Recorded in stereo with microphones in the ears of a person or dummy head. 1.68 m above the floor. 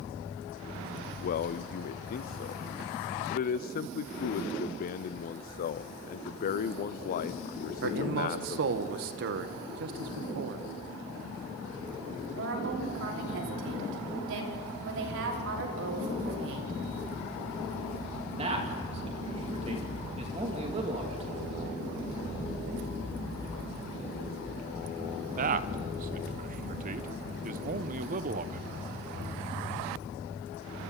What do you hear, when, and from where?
1.2 s a man speaking: 45° left (ahead or behind), 0.5 m
7.8 s a man speaking: 60° right (ahead or behind), 1.0 m
12.4 s a woman speaking: 70° right (ahead or behind), 4.5 m
18.4 s a man speaking: 35° right (ahead or behind), 2.5 m
25.4 s a man speaking: 45° right (ahead or behind), 1.0 m